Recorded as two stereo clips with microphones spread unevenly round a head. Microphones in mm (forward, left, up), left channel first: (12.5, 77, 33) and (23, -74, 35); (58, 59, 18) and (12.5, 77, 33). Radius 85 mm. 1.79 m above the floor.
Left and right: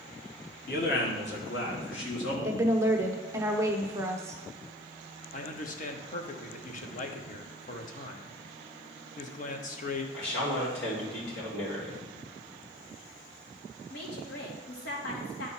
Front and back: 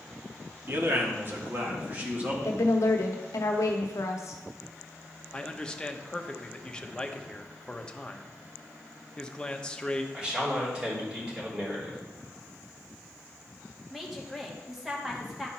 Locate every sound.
0.7 s a man speaking: 130° left, 1.6 m; by 2.3 s 105° left, 2.5 m
2.4 s a woman speaking: 20° right, 0.9 m
5.3 s a man speaking: 55° left, 1.1 m
10.1 s a man speaking: 95° left, 4 m
13.9 s a woman speaking: 75° left, 2.5 m